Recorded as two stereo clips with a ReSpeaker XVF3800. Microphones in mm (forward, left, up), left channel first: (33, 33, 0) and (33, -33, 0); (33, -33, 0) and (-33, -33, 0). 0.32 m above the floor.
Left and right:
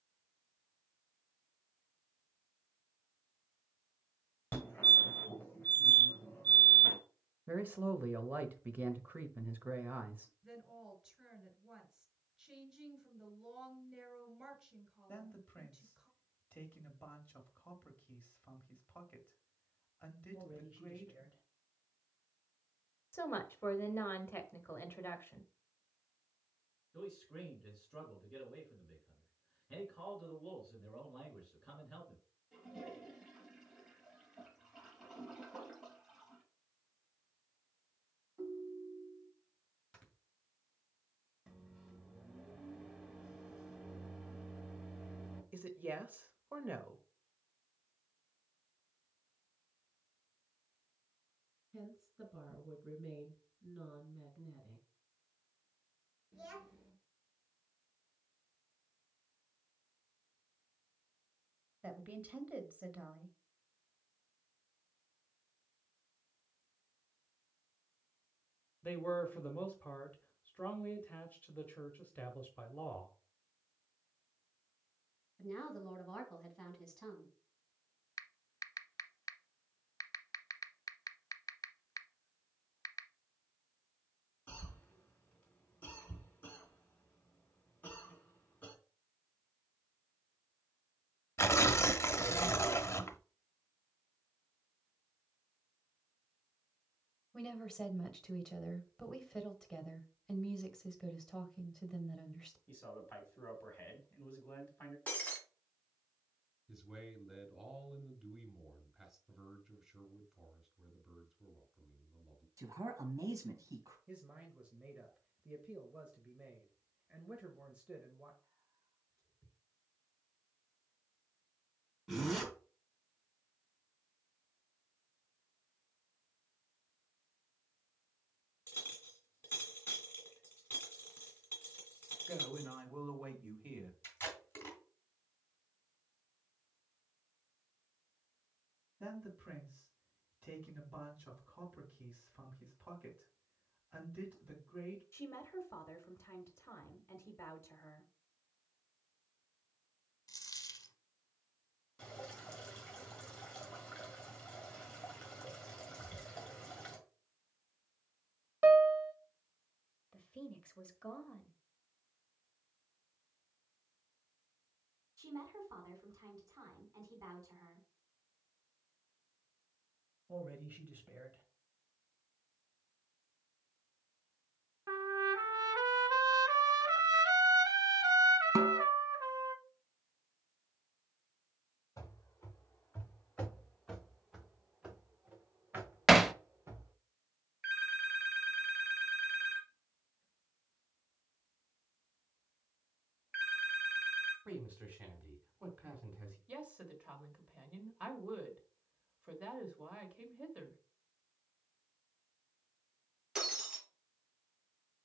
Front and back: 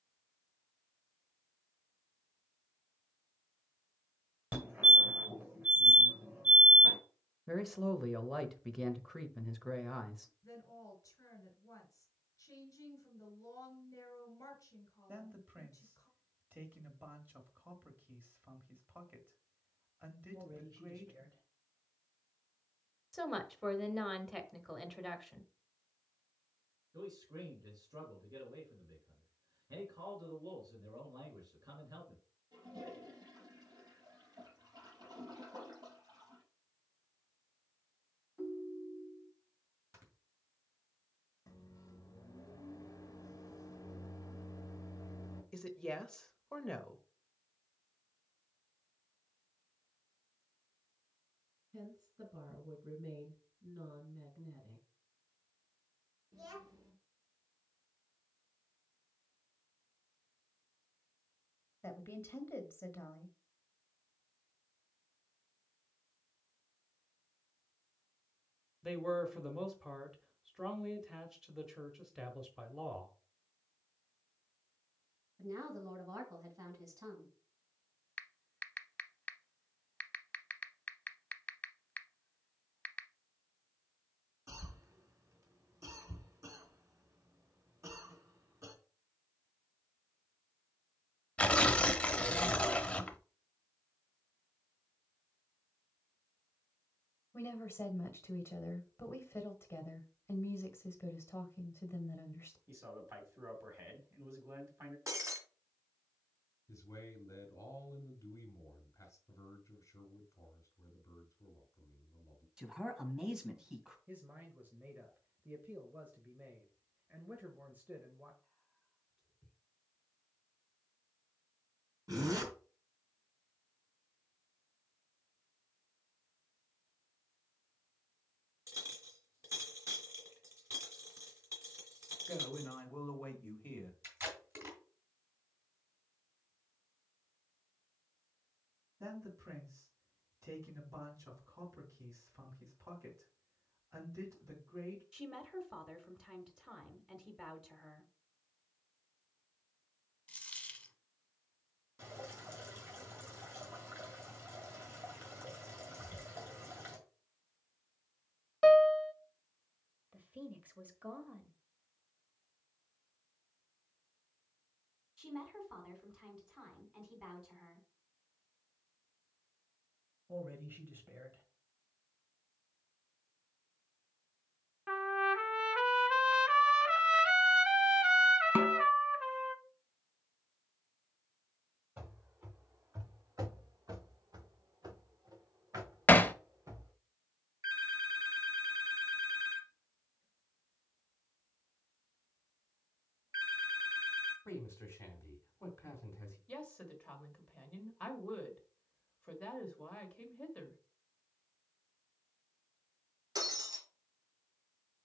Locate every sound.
4.5 s a fire alarm: 140° left, 2.5 m
7.5 s a man speaking: 90° right, 1.0 m
10.4 s a woman speaking: 10° right, 2.0 m
15.1 s a man speaking: 140° left, 1.3 m
20.3 s a man speaking: 160° right, 3.5 m
23.1 s a woman speaking: 95° left, 1.0 m
26.9 s a man speaking: 170° left, 3 m
32.5 s a toilet flushing: 175° right, 3.5 m
38.4 s a ringtone: 110° right, 1.9 m
39.9 s snoring: 160° left, 2 m
41.5 s a microwave: 15° right, 1.5 m
45.5 s a woman speaking: 65° right, 0.9 m
51.7 s a woman speaking: 170° right, 4 m
56.3 s a child speaking: 170° right, 3.5 m
61.8 s a woman speaking: 35° right, 1.3 m
68.8 s a man speaking: 110° left, 1.1 m
75.4 s a woman speaking: 170° left, 2.5 m
78.2 s typing on a keyboard: 70° left, 0.6 m
84.5 s a cough: 150° left, 2.5 m
91.4 s tearing paper: 65° left, 0.6 m
97.3 s a woman speaking: 10° left, 1.3 m
102.7 s a man speaking: 150° left, 2.5 m
105.1 s breaking glass: 150° left, 1.7 m
106.7 s a man speaking: 5° right, 1.9 m
112.6 s a man speaking: 100° right, 1.8 m
114.1 s a man speaking: 145° right, 1.1 m
118.4 s whispering: 95° right, 3 m
122.1 s a zipper: 175° right, 3 m
128.7 s a clink: 145° left, 1.9 m
132.3 s a man speaking: 45° right, 1.6 m
134.0 s tape being pulled: 140° left, 2.5 m
139.0 s a man speaking: 150° right, 3 m
145.1 s a woman speaking: 105° left, 1.1 m
150.3 s a dropped coin: 70° left, 0.7 m
152.0 s dripping: 155° left, 2 m
156.0 s whispering: 175° left, 1.7 m
158.6 s a piano: 70° right, 0.8 m
160.1 s a woman speaking: 145° left, 1.1 m
165.2 s a woman speaking: 100° right, 3 m
170.3 s a man speaking: 140° right, 1.8 m
174.9 s a trumpet: 100° right, 0.6 m
178.6 s a snare drum: 115° right, 0.8 m
182.0 s running footsteps: 125° left, 1.6 m; by 186.9 s 135° right, 2.5 m
186.1 s hammering: 10° right, 0.5 m
187.6 s a phone ringing: 160° right, 3.5 m
194.4 s a man speaking: 35° right, 1.8 m
196.5 s a woman speaking: 45° right, 1.5 m
203.3 s breaking glass: 170° right, 2 m